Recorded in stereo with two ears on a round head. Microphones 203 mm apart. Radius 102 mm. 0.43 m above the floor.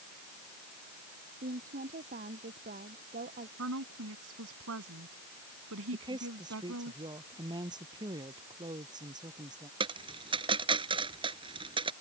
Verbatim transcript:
The enchanter found this bride so ugly. Colonel Phoenix was pleasant, but he, he could give the Beverly... streets of York, a man superior to clothes and circumstance.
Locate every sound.
1.4 s a woman speaking: 40° right (ahead or behind)
3.6 s a woman speaking: 70° right (ahead or behind)
5.9 s a woman speaking: 20° right (ahead or behind)
9.8 s a dropped coin: 25° right (ahead or behind)